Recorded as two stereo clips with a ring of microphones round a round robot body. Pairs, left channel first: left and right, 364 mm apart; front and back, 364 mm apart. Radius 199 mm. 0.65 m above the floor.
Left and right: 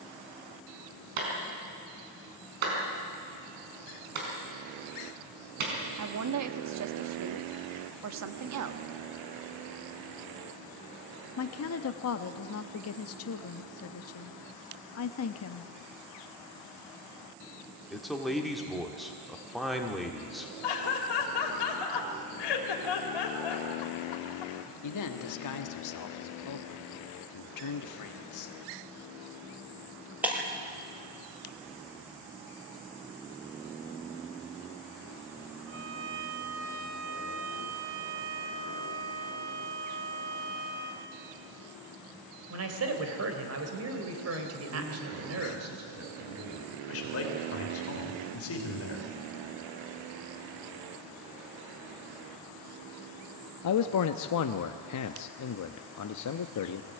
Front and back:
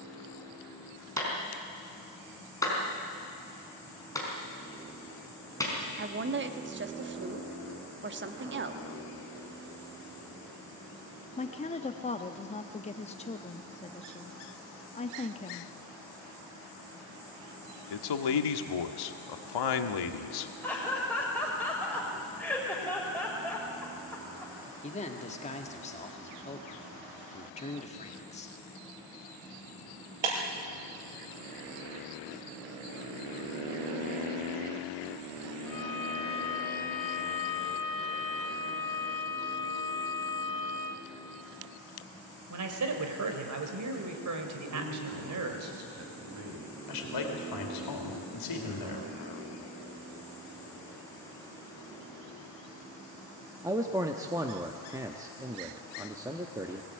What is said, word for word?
I wonder if it's just a fluke or something else. My Canada father does not forget his children, Douglas. I thank him. It's a lady's voice, a fine lady's. He then disguised himself as a pilgrim and returned to France. When I said it would hurt him, I was merely referring to the action of the nerves. I should like to find his home and see him there. I was born at Swanmoor, Hants, England, on December thirtieth,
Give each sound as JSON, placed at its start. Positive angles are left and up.
{"t": 1.2, "sound": "a clap", "azimuth_deg": -80, "distance_m": 5.5}
{"t": 6.0, "sound": "a woman speaking", "azimuth_deg": -125, "distance_m": 1.2}
{"t": 11.4, "sound": "a woman speaking", "azimuth_deg": 65, "distance_m": 0.7}
{"t": 17.9, "sound": "a man speaking", "azimuth_deg": 0, "distance_m": 1.4}
{"t": 20.6, "sound": "laughter", "azimuth_deg": 85, "distance_m": 3.5}
{"t": 24.8, "sound": "a man speaking", "azimuth_deg": 70, "distance_m": 1.4}
{"t": 30.2, "sound": "breaking glass", "azimuth_deg": -175, "distance_m": 4.5}
{"t": 35.7, "sound": "a violin", "azimuth_deg": -30, "distance_m": 2.5}
{"t": 42.5, "sound": "a man speaking", "azimuth_deg": -140, "distance_m": 3.0}
{"t": 44.7, "sound": "a man speaking", "azimuth_deg": -135, "distance_m": 5.5}
{"t": 46.9, "sound": "a man speaking", "azimuth_deg": 35, "distance_m": 3.0}
{"t": 53.6, "sound": "a man speaking", "azimuth_deg": 100, "distance_m": 0.7}